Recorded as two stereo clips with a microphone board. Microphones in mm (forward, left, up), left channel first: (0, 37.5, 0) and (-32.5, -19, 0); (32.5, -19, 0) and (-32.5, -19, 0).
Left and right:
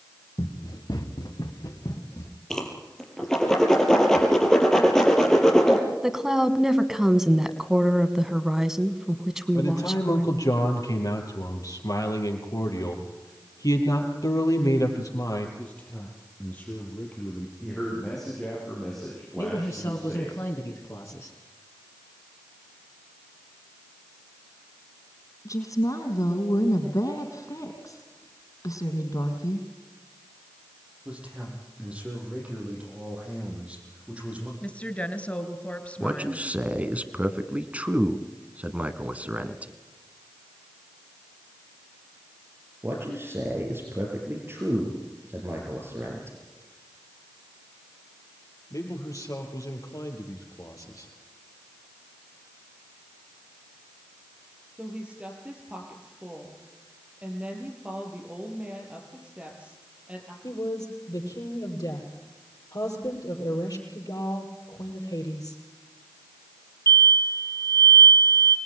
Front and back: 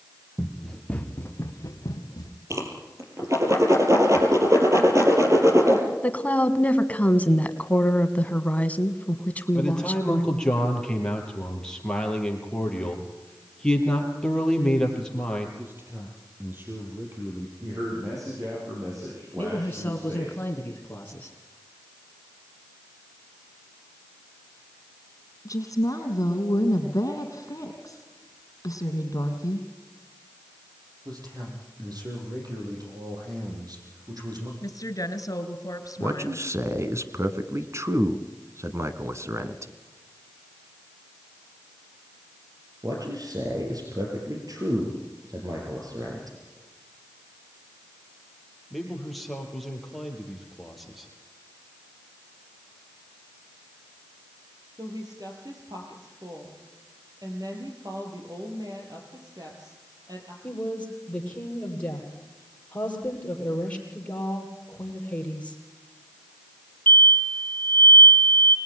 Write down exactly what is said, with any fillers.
The cloud never comes in that quarter of the horizon from which we By the watch time for it. Uncle John came out to him, smiling and cordial, he had not thoroughly made up his mind which time. Monsieur literally, he heard message after message Little flash through himself was space. inclined to these clauses. Just now, though, we're in a bad fix, asserted Barky. Was Tim. Monsieur regularly to all hands, which was mo- Mister Dennis Oglethorpe smiled. What you say is perfectly true, said Michael with serenity. What you say is perfectly true, said Michael with serenity. Mabel herself was inclined to these clauses. So he stuffed his pockets full, and then he followed the old man up the steps, and He was the king of death, husband of Ereshkigal, queen of Hades.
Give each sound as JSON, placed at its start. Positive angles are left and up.
{"t": 0.4, "sound": "running footsteps", "azimuth_deg": 95, "distance_m": 2.0}
{"t": 2.5, "sound": "a whoosh", "azimuth_deg": 140, "distance_m": 4.5}
{"t": 6.0, "sound": "a woman speaking", "azimuth_deg": -45, "distance_m": 1.5}
{"t": 9.6, "sound": "a man speaking", "azimuth_deg": 80, "distance_m": 5.0}
{"t": 15.6, "sound": "a man speaking", "azimuth_deg": 125, "distance_m": 4.5}
{"t": 17.6, "sound": "a man speaking", "azimuth_deg": 145, "distance_m": 8.5}
{"t": 19.4, "sound": "a man speaking", "azimuth_deg": 50, "distance_m": 2.0}
{"t": 25.4, "sound": "a woman speaking", "azimuth_deg": 30, "distance_m": 5.5}
{"t": 31.1, "sound": "a man speaking", "azimuth_deg": 170, "distance_m": 7.5}
{"t": 34.6, "sound": "a woman speaking", "azimuth_deg": -10, "distance_m": 2.0}
{"t": 36.0, "sound": "a man speaking", "azimuth_deg": 180, "distance_m": 1.6}
{"t": 42.8, "sound": "a man speaking", "azimuth_deg": -170, "distance_m": 4.0}
{"t": 48.7, "sound": "a man speaking", "azimuth_deg": 90, "distance_m": 5.0}
{"t": 54.8, "sound": "a woman speaking", "azimuth_deg": 170, "distance_m": 6.0}
{"t": 60.4, "sound": "a woman speaking", "azimuth_deg": 70, "distance_m": 6.0}
{"t": 66.9, "sound": "an explosion", "azimuth_deg": 55, "distance_m": 2.0}